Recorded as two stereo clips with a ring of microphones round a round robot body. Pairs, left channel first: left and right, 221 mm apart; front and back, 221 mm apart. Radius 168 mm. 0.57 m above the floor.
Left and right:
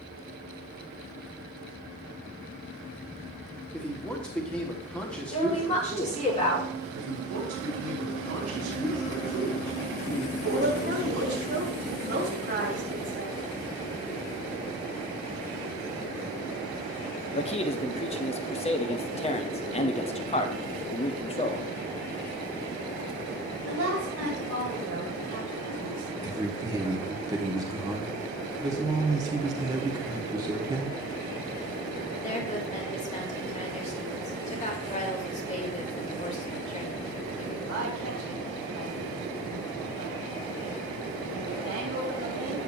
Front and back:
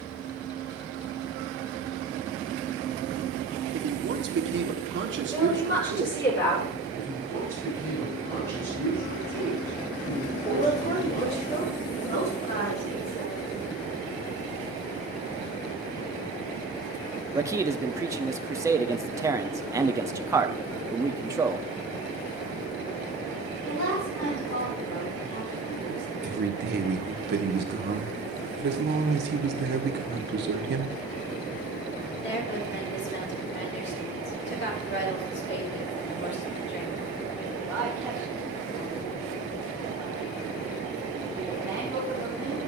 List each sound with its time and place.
3.7 s a man speaking: 175° left, 1.7 m
5.3 s a woman speaking: 30° left, 6.5 m
7.0 s a man speaking: 80° right, 5.5 m
10.5 s a woman speaking: 55° right, 4 m
17.4 s a man speaking: 115° left, 1.0 m
23.6 s a woman speaking: 85° right, 7 m
26.2 s a man speaking: 160° right, 1.5 m
32.2 s a woman speaking: 35° left, 3 m
37.7 s a woman speaking: 95° right, 3.5 m